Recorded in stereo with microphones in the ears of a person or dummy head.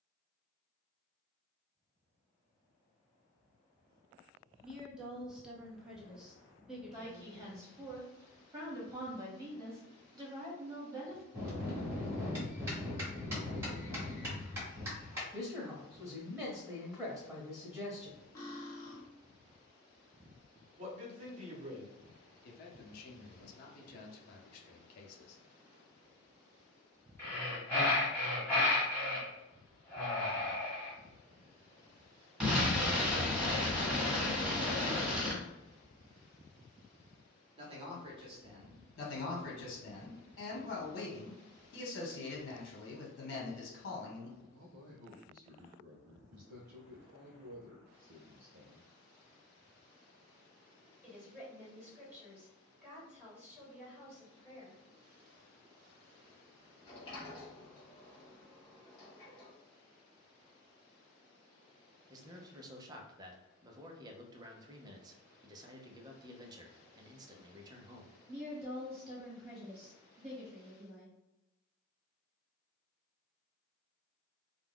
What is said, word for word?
Mere dull, stubborn prejudice, bigotry. Psyche henceforth, frowned upon by Venus, derived no benefit. Mister Holmes was immensely impressed by this suggestion. What good thing do you bring? The effect of machinery must not be judged by extreme cases. Nothing offered just then, nothing offered just then, and while waiting, he associated naturally with the men of his calling and All I hope, Mister Hoopdriver, is that you'll get fine weather, said he to Stein. It is written in the scriptures, God tells she'll be a house of prayer. His nerves were so shocked that, before he had looked around three minutes, he decided to give up the adventure and instantly return home. Mere dull, stubborn prejudice, bigotry, if you like.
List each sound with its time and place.
4.6 s a woman speaking: 5° right (ahead or behind), 0.7 m
6.9 s a woman speaking: 20° right (ahead or behind), 1.3 m
11.3 s a bell: 15° right (ahead or behind), 1.2 m
15.3 s a woman speaking: 5° right (ahead or behind), 0.6 m
18.4 s cutlery clinking: 20° left (ahead or behind), 1.1 m
20.8 s a man speaking: 45° right (ahead or behind), 1.0 m
22.4 s a man speaking: 55° left (ahead or behind), 0.8 m
27.2 s breathing: 10° left (ahead or behind), 0.9 m
32.4 s an explosion: 10° right (ahead or behind), 1.7 m
37.6 s a man speaking: 35° right (ahead or behind), 1.0 m
39.0 s a man speaking: 65° left (ahead or behind), 1.3 m
44.4 s a man speaking: 70° right (ahead or behind), 0.5 m
51.0 s a woman speaking: 10° right (ahead or behind), 1.4 m
56.8 s a sliding door: 30° left (ahead or behind), 1.3 m
62.1 s a man speaking: 25° right (ahead or behind), 0.5 m
68.3 s a woman speaking: 25° right (ahead or behind), 1.3 m